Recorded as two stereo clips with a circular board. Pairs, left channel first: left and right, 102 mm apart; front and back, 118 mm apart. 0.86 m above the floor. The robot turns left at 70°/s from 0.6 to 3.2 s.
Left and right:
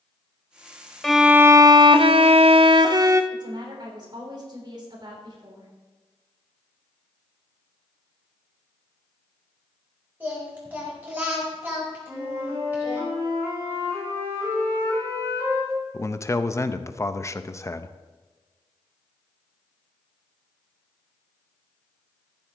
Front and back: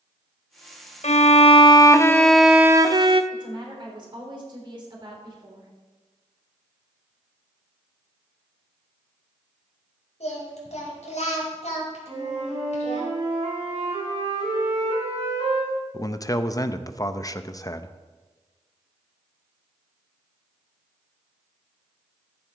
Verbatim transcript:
It's a matter I was always dubious about before. But when the tale was ended, the father shook his head.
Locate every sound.
1.0 s a violin: 5° left, 0.5 m; by 3.2 s 150° right, 0.5 m
3.3 s a woman speaking: 135° right, 3.5 m
10.2 s singing: 15° right, 4.5 m
12.1 s a flute: 155° right, 6 m
15.9 s a man speaking: 40° left, 0.5 m